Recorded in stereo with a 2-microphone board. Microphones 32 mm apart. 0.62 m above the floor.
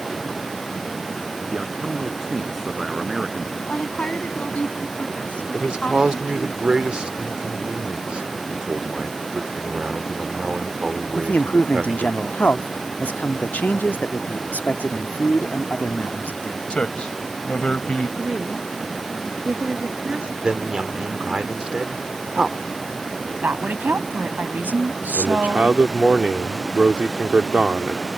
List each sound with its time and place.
1.5 s a man speaking: 15° right (ahead or behind); by 3.6 s 10° right (ahead or behind)
3.7 s a woman speaking: 40° left (ahead or behind)
5.5 s a man speaking: 30° right (ahead or behind)
11.2 s a man speaking: 55° left (ahead or behind)
16.7 s a man speaking: 35° left (ahead or behind)
18.2 s a woman speaking: 35° right (ahead or behind)
20.4 s a man speaking: 30° right (ahead or behind)
23.4 s a woman speaking: 65° right (ahead or behind)
25.1 s a man speaking: 55° right (ahead or behind)